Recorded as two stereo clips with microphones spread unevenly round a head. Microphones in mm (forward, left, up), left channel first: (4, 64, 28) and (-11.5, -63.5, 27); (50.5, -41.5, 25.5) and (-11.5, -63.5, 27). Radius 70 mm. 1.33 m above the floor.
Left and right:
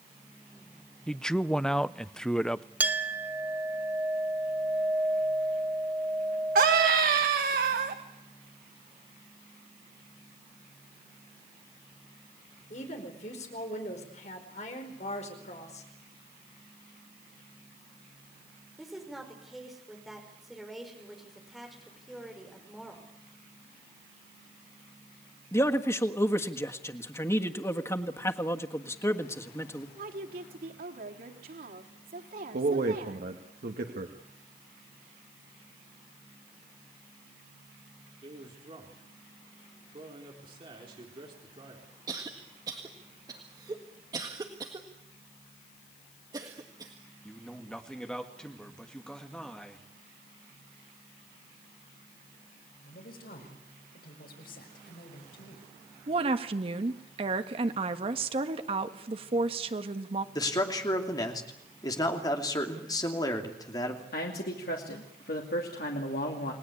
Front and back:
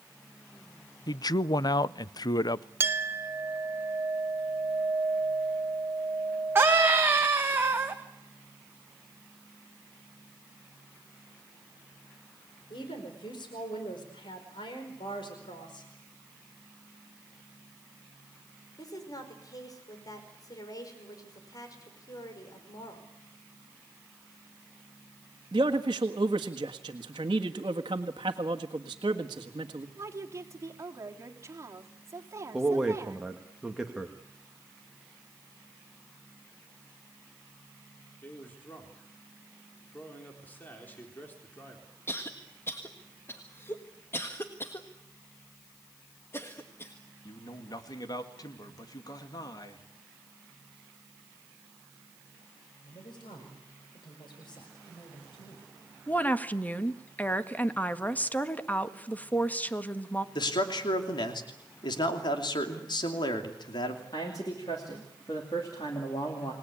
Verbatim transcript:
He drew one out and threw it up. Even the few small windows had iron bars across. This is not the case with that consideration which is attached to purity of moral. The artificial oversuggestions which are needed to overcome the pathological disturbances of mental... Why do you give to the ogre your child? So fair, Go so away, fair. Comrade. You'll get hurt. He was drunk. Throwing up a sash, he addressed the driver. You know nothing about timber, but you got an eye. It is long. The tables were set. One afternoon, Eric and Ivra started out for the Forest Children's Mall. The structure of the nest is not without a certain similarity to that of... I am to be trusted for the first time in a long while.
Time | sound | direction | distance
1.1 | a man speaking | 5° right | 0.6 m
2.8 | a clink | 170° right | 0.5 m
6.5 | a scream | 105° right | 1.7 m
12.7 | a woman speaking | 45° left | 4.5 m
18.8 | a woman speaking | 10° right | 5.5 m
25.5 | a man speaking | 155° left | 1.5 m
30.0 | a woman speaking | 110° right | 3.5 m
32.5 | a man speaking | 80° right | 2.0 m
38.2 | a man speaking | 45° right | 4 m
42.1 | a cough | 35° right | 1.6 m
47.2 | a man speaking | straight ahead | 2.5 m
52.8 | a man speaking | 60° left | 6 m
56.1 | a woman speaking | 45° right | 1.5 m
60.4 | a man speaking | 20° left | 2.5 m
64.1 | a man speaking | 70° left | 2.5 m